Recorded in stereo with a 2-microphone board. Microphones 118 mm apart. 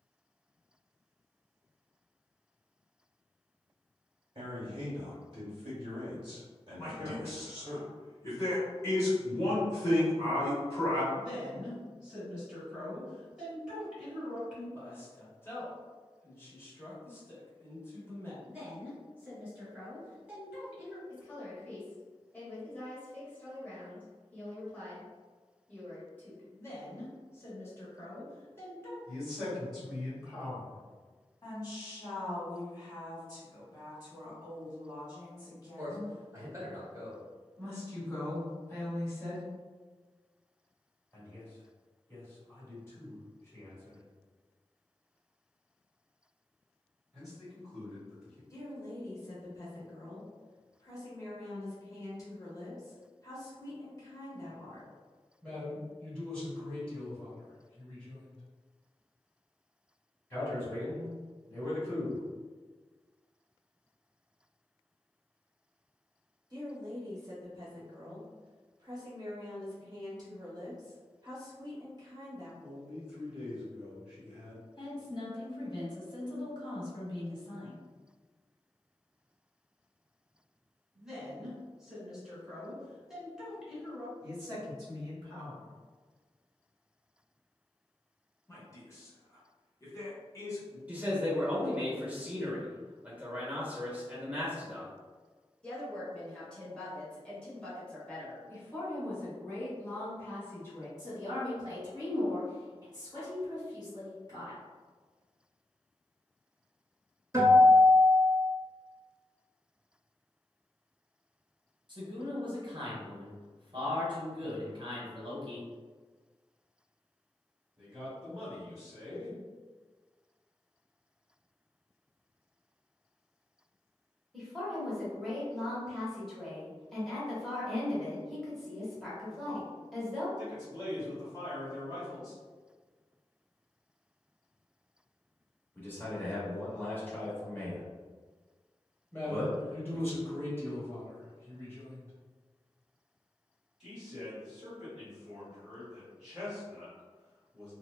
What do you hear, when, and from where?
4.3 s a man speaking: 40° right (ahead or behind), 1.0 m
6.8 s a man speaking: 25° left (ahead or behind), 1.2 m
11.1 s a woman speaking: 10° right (ahead or behind), 1.8 m
14.7 s a man speaking: 25° left (ahead or behind), 0.9 m
18.4 s a woman speaking: 10° right (ahead or behind), 1.6 m
21.1 s a woman speaking: 15° left (ahead or behind), 1.3 m
26.5 s a woman speaking: 25° left (ahead or behind), 0.9 m
29.1 s a man speaking: centre (ahead or behind), 1.8 m
31.4 s a woman speaking: 35° left (ahead or behind), 1.7 m
35.8 s a man speaking: 25° right (ahead or behind), 0.9 m
37.6 s a woman speaking: 25° left (ahead or behind), 1.7 m
41.1 s a man speaking: 25° left (ahead or behind), 1.4 m
47.1 s a man speaking: centre (ahead or behind), 1.9 m
48.5 s a woman speaking: 30° left (ahead or behind), 0.9 m
55.4 s a man speaking: 10° left (ahead or behind), 1.5 m
60.3 s a man speaking: 25° left (ahead or behind), 1.7 m
66.5 s a woman speaking: 35° right (ahead or behind), 1.2 m
72.6 s a man speaking: 5° right (ahead or behind), 1.3 m
74.8 s a woman speaking: 45° left (ahead or behind), 1.5 m
81.0 s a woman speaking: centre (ahead or behind), 1.1 m
84.2 s a man speaking: 15° right (ahead or behind), 1.7 m
88.5 s a man speaking: 30° left (ahead or behind), 1.0 m
90.9 s a man speaking: 10° right (ahead or behind), 0.8 m
95.6 s a woman speaking: 10° left (ahead or behind), 1.0 m
98.5 s a woman speaking: 20° left (ahead or behind), 1.2 m
101.0 s a woman speaking: 35° left (ahead or behind), 1.7 m
107.3 s a guitar: 30° right (ahead or behind), 1.0 m
111.9 s a man speaking: 45° right (ahead or behind), 1.1 m
117.8 s a man speaking: 10° right (ahead or behind), 1.7 m
124.3 s a woman speaking: 5° left (ahead or behind), 1.0 m
130.4 s a man speaking: 30° left (ahead or behind), 1.8 m
135.8 s a man speaking: 20° left (ahead or behind), 1.0 m
139.1 s a man speaking: 20° left (ahead or behind), 1.3 m
143.8 s a man speaking: 5° right (ahead or behind), 1.4 m